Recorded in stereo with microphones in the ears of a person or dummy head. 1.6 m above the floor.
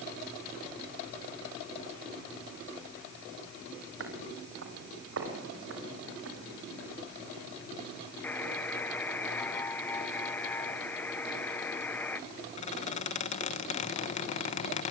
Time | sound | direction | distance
4.0 | footsteps | 70° right (ahead or behind) | 4.5 m
8.2 | a buzzer | 10° left (ahead or behind) | 1.3 m
12.6 | a squeak | 40° left (ahead or behind) | 1.1 m